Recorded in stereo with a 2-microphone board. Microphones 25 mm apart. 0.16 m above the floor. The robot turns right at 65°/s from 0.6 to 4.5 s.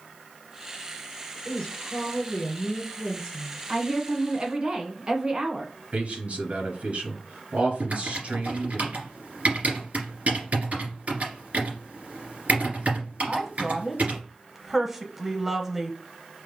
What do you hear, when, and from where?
1.4 s a woman speaking: 50° left, 3 m; by 3.6 s 170° right, 3 m
3.7 s a woman speaking: 155° right, 1.3 m; by 5.7 s 105° right, 1.3 m
5.9 s a man speaking: 55° right (ahead or behind), 2.5 m
7.8 s typing on a keyboard: 65° right (ahead or behind), 3.5 m
13.3 s a woman speaking: 10° right (ahead or behind), 1.0 m